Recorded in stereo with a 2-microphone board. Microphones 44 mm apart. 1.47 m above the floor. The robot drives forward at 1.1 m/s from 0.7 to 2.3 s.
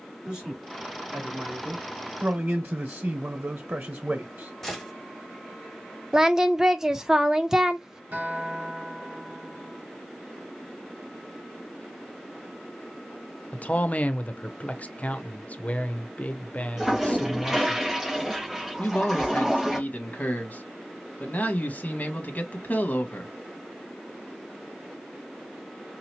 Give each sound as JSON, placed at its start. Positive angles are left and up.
{"t": 0.2, "sound": "a man speaking", "side_deg": -15, "distance_m": 2.5}
{"t": 4.6, "sound": "a gunshot", "side_deg": 0, "distance_m": 1.4}
{"t": 6.1, "sound": "singing", "side_deg": -10, "distance_m": 0.5}
{"t": 8.1, "sound": "a guitar", "side_deg": -40, "distance_m": 2.0}
{"t": 13.5, "sound": "a man speaking", "side_deg": 35, "distance_m": 0.6}
{"t": 16.8, "sound": "a toilet flushing", "side_deg": -15, "distance_m": 2.0}
{"t": 18.8, "sound": "a man speaking", "side_deg": 35, "distance_m": 1.5}